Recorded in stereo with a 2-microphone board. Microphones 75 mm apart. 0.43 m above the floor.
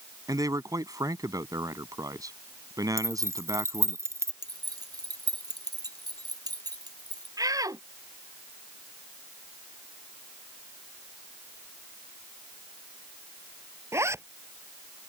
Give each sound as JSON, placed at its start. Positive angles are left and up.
{"t": 0.3, "sound": "a man speaking", "side_deg": -60}
{"t": 3.0, "sound": "keys jangling", "side_deg": -40}
{"t": 4.4, "sound": "keys jangling", "side_deg": -65}
{"t": 7.4, "sound": "a shout", "side_deg": -55}
{"t": 13.9, "sound": "a zipper", "side_deg": -40}